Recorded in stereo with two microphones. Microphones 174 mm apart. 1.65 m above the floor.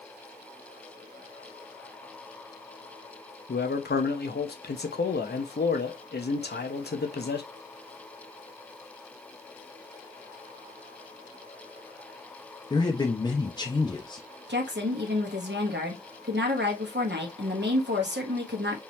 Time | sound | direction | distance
3.5 | a man speaking | 70° left (ahead or behind) | 0.9 m
12.7 | a man speaking | 25° left (ahead or behind) | 0.6 m
14.5 | a woman speaking | 85° right | 1.1 m